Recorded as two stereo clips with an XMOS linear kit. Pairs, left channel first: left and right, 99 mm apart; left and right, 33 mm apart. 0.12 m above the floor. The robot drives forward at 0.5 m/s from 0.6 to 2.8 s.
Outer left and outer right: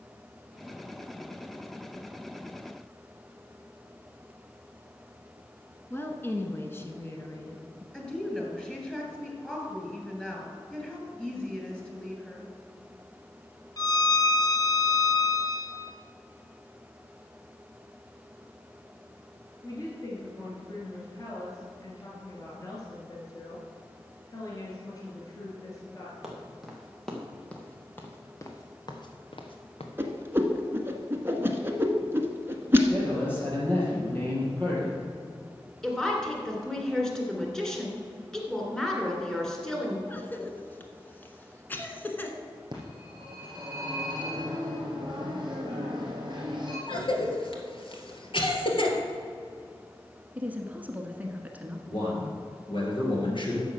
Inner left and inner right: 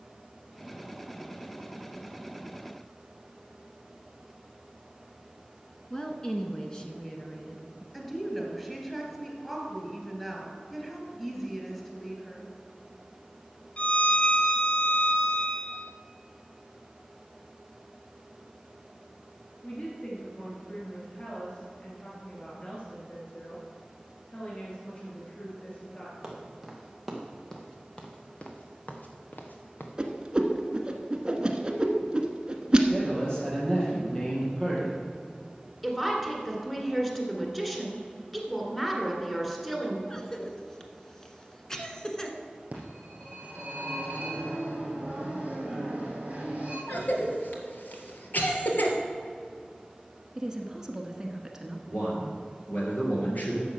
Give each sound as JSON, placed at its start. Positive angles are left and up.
{"t": 5.9, "sound": "a woman speaking", "side_deg": 25, "distance_m": 1.2}
{"t": 7.9, "sound": "a woman speaking", "side_deg": 10, "distance_m": 2.5}
{"t": 13.8, "sound": "a violin", "side_deg": 40, "distance_m": 0.6}
{"t": 19.6, "sound": "a woman speaking", "side_deg": 35, "distance_m": 2.5}
{"t": 26.2, "sound": "footsteps", "side_deg": -5, "distance_m": 3.0}
{"t": 30.0, "sound": "a whoosh", "side_deg": -25, "distance_m": 1.0}
{"t": 32.9, "sound": "a man speaking", "side_deg": 20, "distance_m": 4.0}
{"t": 35.8, "sound": "a woman speaking", "side_deg": 5, "distance_m": 1.8}
{"t": 40.1, "sound": "a cough", "side_deg": 20, "distance_m": 1.1}
{"t": 42.7, "sound": "a phone ringing", "side_deg": -45, "distance_m": 3.5}
{"t": 46.9, "sound": "a cough", "side_deg": 60, "distance_m": 2.0}
{"t": 50.4, "sound": "a woman speaking", "side_deg": -15, "distance_m": 1.1}
{"t": 51.9, "sound": "a man speaking", "side_deg": 55, "distance_m": 2.5}